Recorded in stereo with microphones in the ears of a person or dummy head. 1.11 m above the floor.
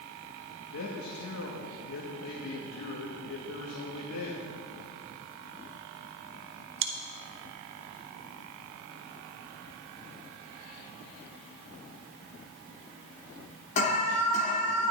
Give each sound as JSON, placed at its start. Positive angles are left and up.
{"t": 0.7, "sound": "a man speaking", "side_deg": 80, "distance_m": 1.5}
{"t": 6.8, "sound": "chewing", "side_deg": -60, "distance_m": 1.3}
{"t": 13.8, "sound": "an alarm", "side_deg": 40, "distance_m": 1.8}